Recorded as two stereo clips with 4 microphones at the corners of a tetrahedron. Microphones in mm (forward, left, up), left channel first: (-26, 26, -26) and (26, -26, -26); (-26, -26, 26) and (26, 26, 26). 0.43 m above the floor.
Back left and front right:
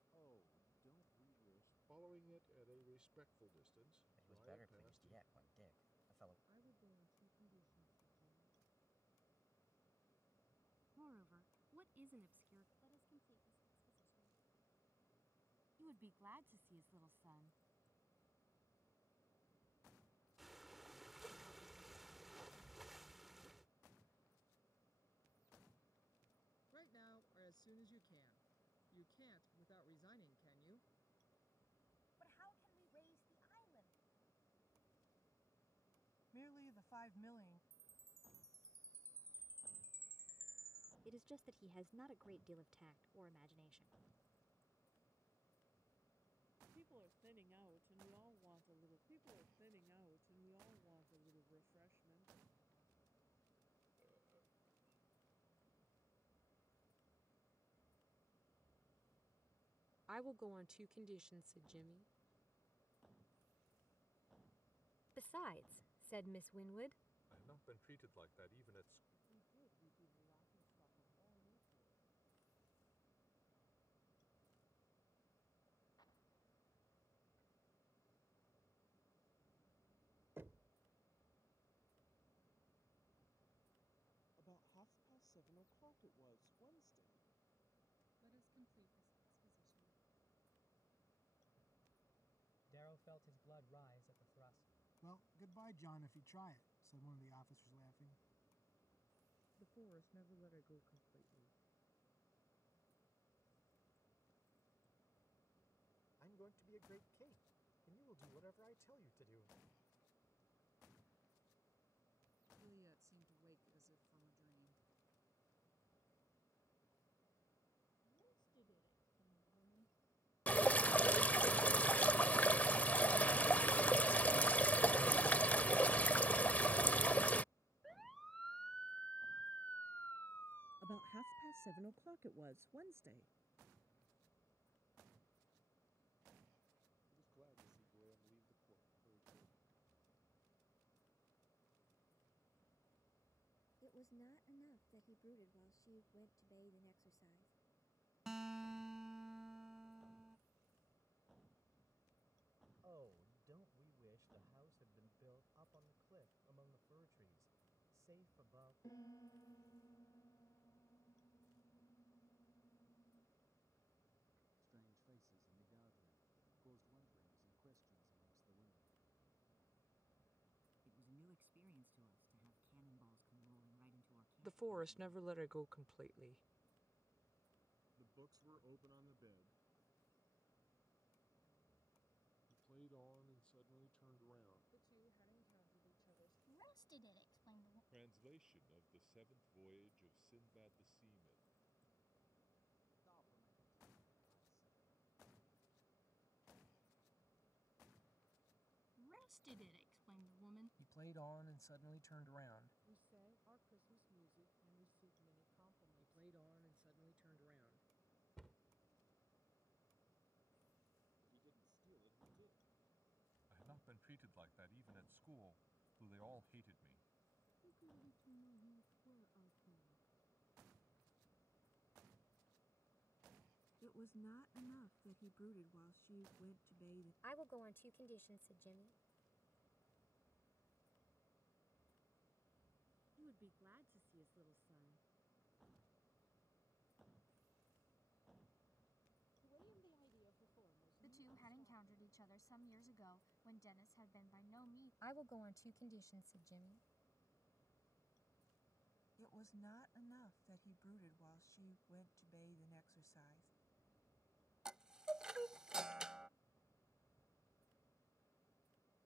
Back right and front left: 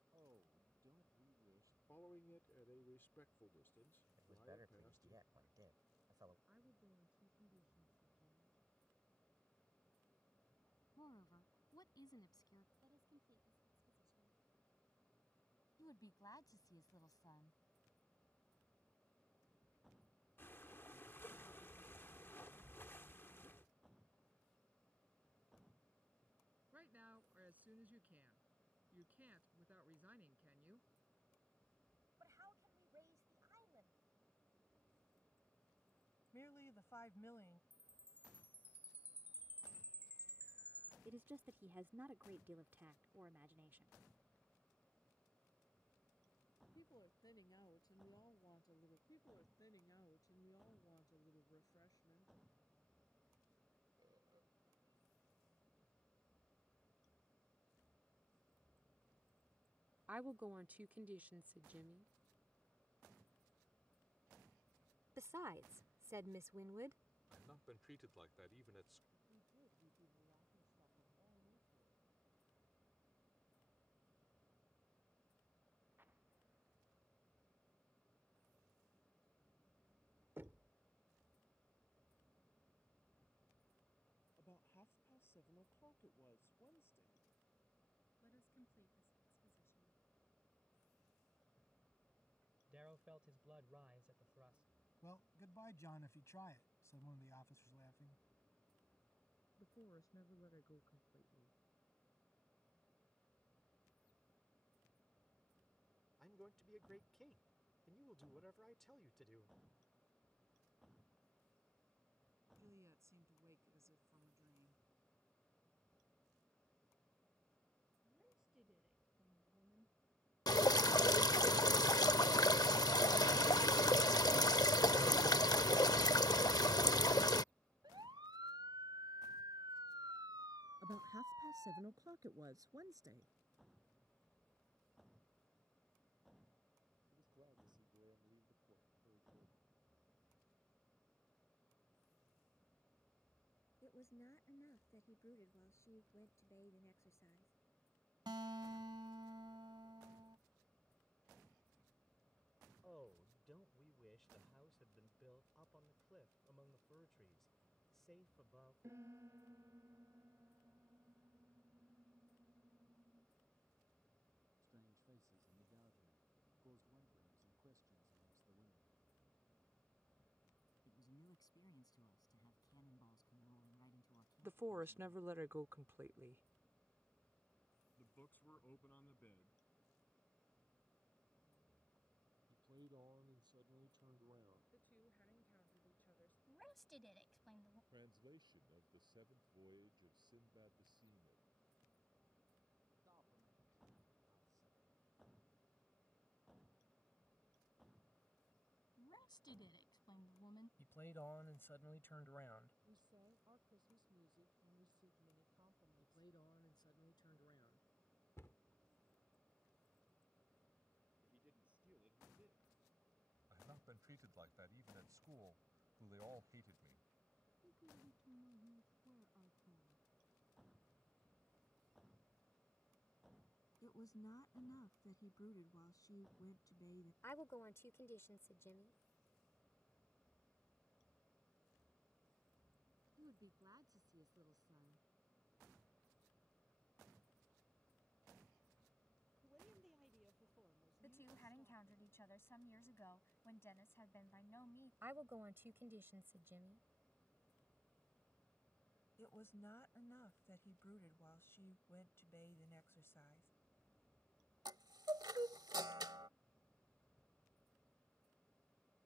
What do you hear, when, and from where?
0.1 s a man speaking: 85° left
1.9 s a man speaking: 110° right
4.2 s a man speaking: 50° left
6.5 s a woman speaking: 30° right
11.0 s a woman speaking: 110° right
12.8 s a woman speaking: 75° left
15.8 s a woman speaking: 105° right
20.4 s breathing: 130° right
26.7 s a woman speaking: 115° left
32.2 s a woman speaking: 85° left
36.3 s a woman speaking: 175° left
37.7 s a chime: 20° right
41.0 s a woman speaking: 25° left
46.8 s a woman speaking: 105° right
49.1 s a woman speaking: 100° right
54.0 s a bird: 15° left
60.1 s a woman speaking: 20° left
65.2 s a woman speaking: 75° left
67.3 s a man speaking: 135° left
69.1 s a woman speaking: 75° left
76.0 s an explosion: 110° left
80.4 s knocking: straight ahead
84.4 s a woman speaking: 170° left
88.2 s a woman speaking: 75° right
92.7 s a man speaking: 115° left
95.0 s a man speaking: straight behind
99.6 s a woman speaking: 170° right
106.2 s a man speaking: 140° left
112.6 s a woman speaking: straight ahead
118.0 s a woman speaking: 125° left
120.5 s dripping: 160° right
127.8 s a siren: 45° left; by 131.8 s 85° left
130.8 s a woman speaking: 10° left
137.1 s a man speaking: 35° left
143.8 s a woman speaking: 175° left
148.3 s a guitar: 40° left
152.8 s a man speaking: 50° right
158.8 s a piano: 95° left
164.6 s a man speaking: straight ahead
170.8 s a man speaking: 110° right
174.4 s a woman speaking: 30° left
178.0 s a man speaking: 70° right
182.5 s a man speaking: 60° left
184.7 s a woman speaking: 160° left
186.5 s a woman speaking: 140° left
187.9 s a man speaking: 40° left
193.0 s a man speaking: 85° left
199.0 s a woman speaking: 130° right
200.8 s a man speaking: 170° left
202.8 s a woman speaking: 25° left
206.0 s a man speaking: 120° right
208.4 s a cupboard door: 145° right
211.2 s a man speaking: 25° right
213.5 s a man speaking: 10° left
217.6 s a woman speaking: 125° left
223.8 s a woman speaking: 170° right
227.2 s a woman speaking: 175° right
233.2 s a woman speaking: 15° left
239.4 s a woman speaking: 130° left
241.0 s a woman speaking: 170° left
245.0 s a woman speaking: 100° left
249.2 s a woman speaking: 175° left
254.7 s a chime: 35° left